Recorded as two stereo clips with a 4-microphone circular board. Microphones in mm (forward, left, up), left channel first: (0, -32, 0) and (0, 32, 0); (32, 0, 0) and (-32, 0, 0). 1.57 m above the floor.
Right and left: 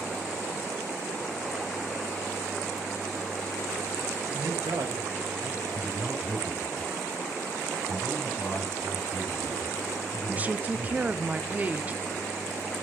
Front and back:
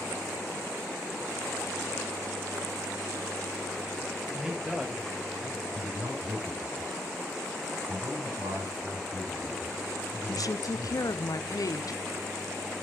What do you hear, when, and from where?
4.3 s a man speaking: 95° left, 2.5 m; by 5.6 s 115° left, 1.7 m
5.7 s a man speaking: 165° right, 6 m
10.3 s a woman speaking: 25° left, 0.8 m